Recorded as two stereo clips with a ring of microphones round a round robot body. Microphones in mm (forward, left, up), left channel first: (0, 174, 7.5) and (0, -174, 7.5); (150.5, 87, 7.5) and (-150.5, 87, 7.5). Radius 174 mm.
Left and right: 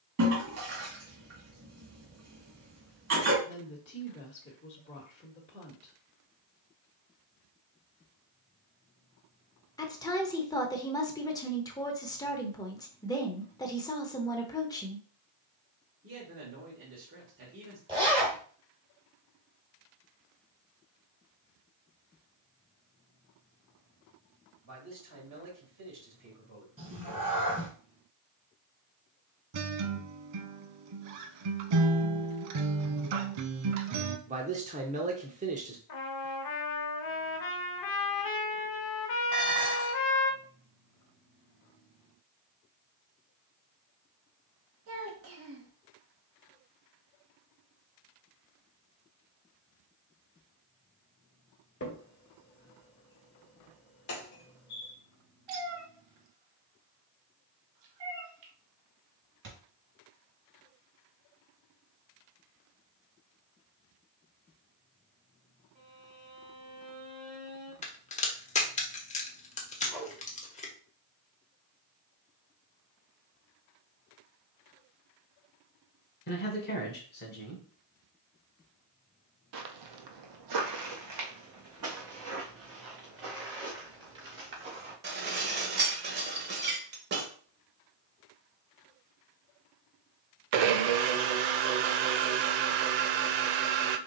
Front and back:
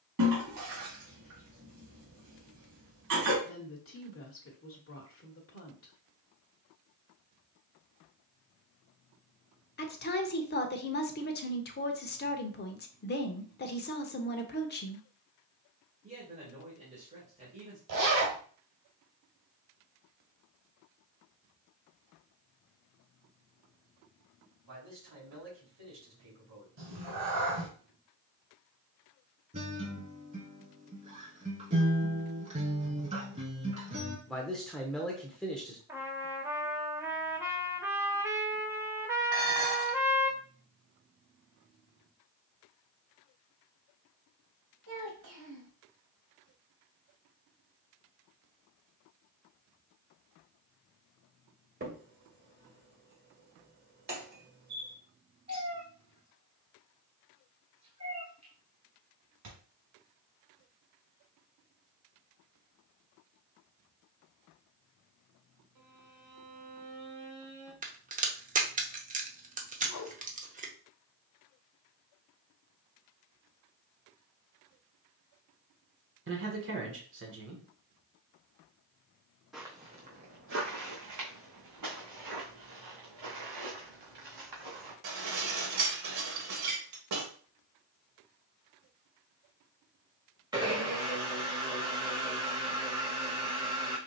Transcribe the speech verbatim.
Then the tea basket was brought from the punt. At times he thought that he must be returning towards the starting point, then that he saw someone approaching. He had been annoyed and distressed at even... By this time, Melik had finished his paper boat. By this time, Melik had finished his... Can I have the carriage? Said Jane.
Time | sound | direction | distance
0.2 | a toilet flushing | 135° right | 2 m
3.5 | a woman speaking | 25° left | 1.2 m
9.8 | a woman speaking | 20° left | 0.8 m
16.0 | a man speaking | 120° right | 1.6 m
17.9 | a zipper | 165° right | 2.0 m
24.6 | a man speaking | 125° right | 3.5 m
26.8 | a cat meowing | 165° right | 2.5 m
29.5 | a guitar | 105° right | 0.7 m
34.3 | a man speaking | 85° right | 0.8 m
35.9 | a trumpet | 100° left | 1.1 m
39.3 | dishes clattering | 165° right | 1.8 m
44.9 | a child speaking | 140° right | 1.6 m
51.8 | a crack | 135° left | 1.5 m
55.5 | a cat meowing | 105° right | 1.1 m
59.4 | a thud | 150° right | 1.8 m
65.8 | a violin | 150° right | 2.5 m
67.8 | a crack | 140° left | 1.0 m
69.9 | a whoosh | 5° right | 1.4 m
76.3 | a man speaking | 145° left | 1.6 m
79.5 | footsteps | 90° right | 0.8 m
85.0 | dishes clattering | 150° right | 1.2 m
90.5 | a blender | 100° right | 0.6 m